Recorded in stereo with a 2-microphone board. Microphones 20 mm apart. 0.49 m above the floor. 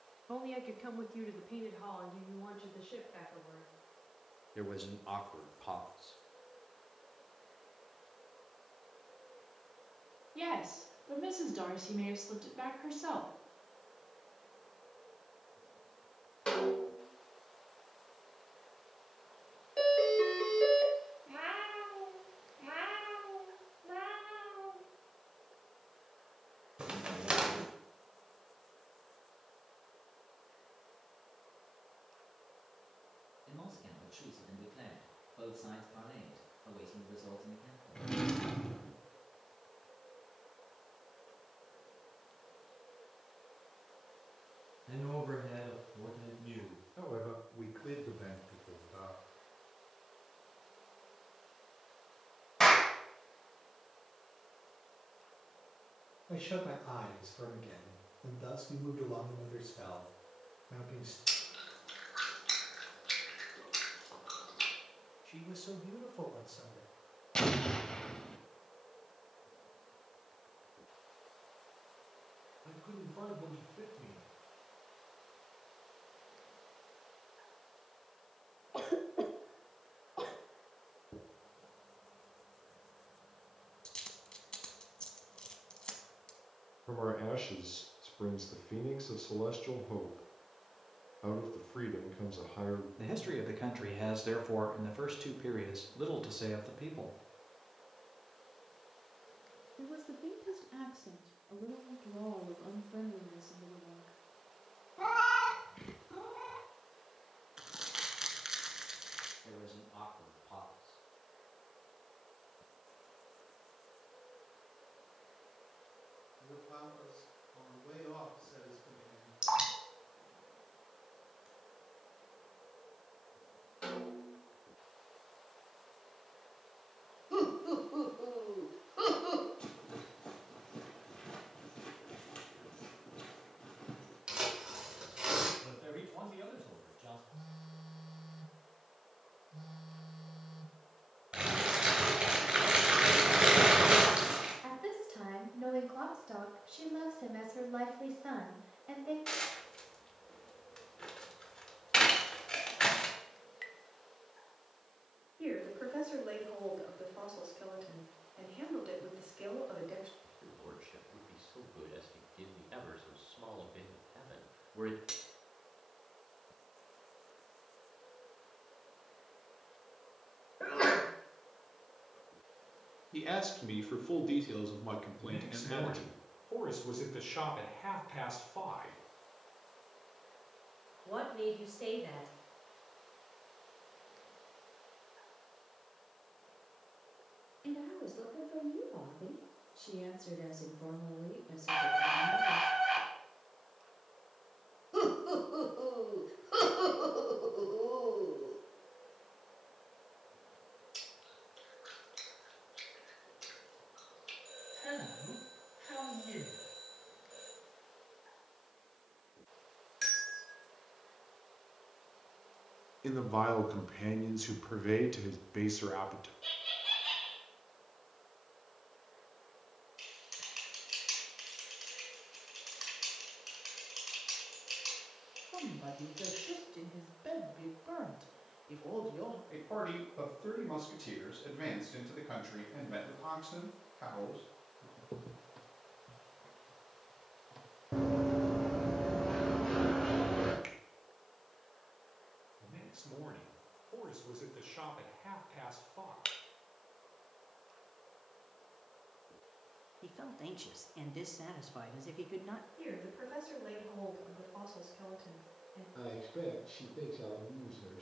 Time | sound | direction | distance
0.3 | a woman speaking | 20° right (ahead or behind) | 0.8 m
4.5 | a man speaking | 5° left (ahead or behind) | 0.8 m
10.3 | a woman speaking | 35° right (ahead or behind) | 1.2 m
16.5 | a snare drum | 60° left (ahead or behind) | 2.0 m
19.8 | a doorbell | 35° left (ahead or behind) | 1.4 m
21.3 | a cat meowing | 75° right (ahead or behind) | 1.7 m
26.8 | a crack | 60° right (ahead or behind) | 1.1 m
33.5 | a man speaking | centre (ahead or behind) | 3 m
38.0 | a drawer | 40° left (ahead or behind) | 0.7 m
44.9 | a man speaking | 5° right (ahead or behind) | 4 m
47.0 | a man speaking | 45° left (ahead or behind) | 1.1 m
52.6 | a clap | 25° left (ahead or behind) | 2 m
56.3 | a man speaking | 50° left (ahead or behind) | 1.5 m
61.3 | chewing | 10° left (ahead or behind) | 2 m
65.2 | a man speaking | 10° left (ahead or behind) | 1.4 m
67.3 | an explosion | 40° left (ahead or behind) | 0.7 m
72.6 | a man speaking | 35° right (ahead or behind) | 1.8 m
78.7 | a cough | 20° left (ahead or behind) | 0.7 m
81.1 | a dropped coin | 50° left (ahead or behind) | 0.7 m
86.9 | a man speaking | 35° left (ahead or behind) | 1.0 m
93.0 | a man speaking | 20° right (ahead or behind) | 1.1 m
99.8 | a woman speaking | 25° right (ahead or behind) | 0.7 m
105.0 | a cat meowing | 25° left (ahead or behind) | 0.5 m
107.6 | crumpling | 25° right (ahead or behind) | 0.8 m
109.4 | a man speaking | 40° left (ahead or behind) | 2 m
116.4 | a man speaking | 50° left (ahead or behind) | 2 m
119.4 | dripping | 55° right (ahead or behind) | 1.5 m
123.8 | a snare drum | 70° left (ahead or behind) | 3 m
127.3 | laughter | 5° right (ahead or behind) | 1.8 m
129.6 | a rattle | 60° left (ahead or behind) | 2.5 m
134.3 | tearing paper | 45° right (ahead or behind) | 2.5 m
135.6 | a man speaking | 55° right (ahead or behind) | 3 m
137.3 | a phone buzzing | 5° right (ahead or behind) | 1.2 m
141.3 | crumpling | 70° right (ahead or behind) | 3 m
144.6 | a woman speaking | 60° right (ahead or behind) | 2 m
149.3 | dishes clattering | 40° left (ahead or behind) | 0.9 m
153.6 | tapping | 15° left (ahead or behind) | 0.5 m
155.4 | a woman speaking | 70° right (ahead or behind) | 2 m
160.2 | a man speaking | 65° right (ahead or behind) | 1.5 m
165.1 | cutlery clinking | 35° right (ahead or behind) | 0.7 m
170.6 | a sneeze | 55° left (ahead or behind) | 1.6 m
173.1 | a man speaking | 30° left (ahead or behind) | 1.1 m
175.2 | a man speaking | 25° left (ahead or behind) | 1.8 m
181.1 | a woman speaking | centre (ahead or behind) | 2.5 m
187.6 | a woman speaking | 30° left (ahead or behind) | 1.4 m
191.7 | a scream | centre (ahead or behind) | 1.7 m
194.9 | laughter | 10° right (ahead or behind) | 2 m
200.9 | chewing | 10° right (ahead or behind) | 3.5 m
204.4 | a man speaking | 10° right (ahead or behind) | 3.5 m
210.0 | a bell | 5° left (ahead or behind) | 1.8 m
213.0 | a man speaking | 5° left (ahead or behind) | 0.7 m
216.4 | laughter | 10° left (ahead or behind) | 1.4 m
220.0 | typing on a keyboard | 5° right (ahead or behind) | 3.5 m
225.5 | a woman speaking | 40° right (ahead or behind) | 1.5 m
229.5 | a man speaking | 5° right (ahead or behind) | 2 m
235.0 | a crack | 10° right (ahead or behind) | 0.6 m
237.9 | running footsteps | 10° right (ahead or behind) | 1.5 m
240.6 | a finger snap | 25° right (ahead or behind) | 0.9 m
242.6 | a man speaking | 40° right (ahead or behind) | 1.7 m
246.2 | breaking glass | 55° left (ahead or behind) | 0.6 m
250.0 | a man speaking | 5° right (ahead or behind) | 0.7 m
252.8 | a woman speaking | 65° right (ahead or behind) | 3 m
255.9 | a man speaking | 25° left (ahead or behind) | 1.7 m